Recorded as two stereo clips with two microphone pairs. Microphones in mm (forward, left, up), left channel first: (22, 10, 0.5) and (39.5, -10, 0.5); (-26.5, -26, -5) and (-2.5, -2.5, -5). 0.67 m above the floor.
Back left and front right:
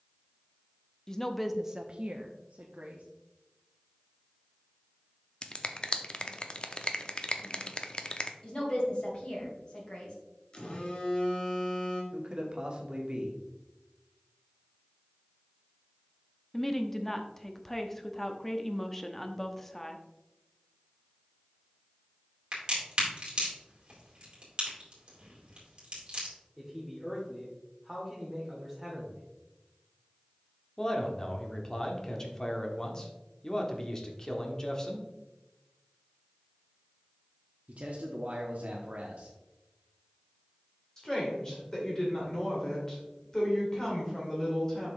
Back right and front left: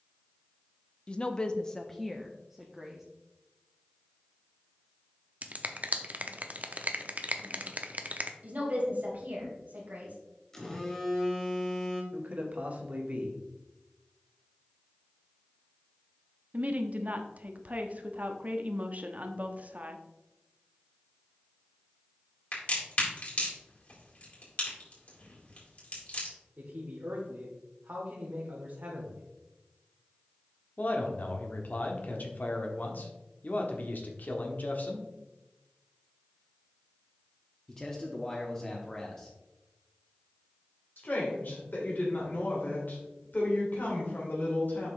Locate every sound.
1.1 s a woman speaking: 175° right, 0.6 m; by 3.0 s 35° right, 1.1 m
5.4 s a finger snap: 85° left, 0.6 m
8.4 s a woman speaking: 80° left, 3 m
10.5 s a phone buzzing: 155° left, 1.3 m
12.1 s a man speaking: 5° left, 1.4 m
16.5 s a woman speaking: 60° left, 0.8 m
22.5 s a crack: 95° right, 3 m
26.6 s a man speaking: 45° left, 1.5 m
30.8 s a man speaking: 160° right, 1.3 m
37.7 s a man speaking: 70° right, 0.9 m
41.0 s a woman speaking: 160° right, 1.9 m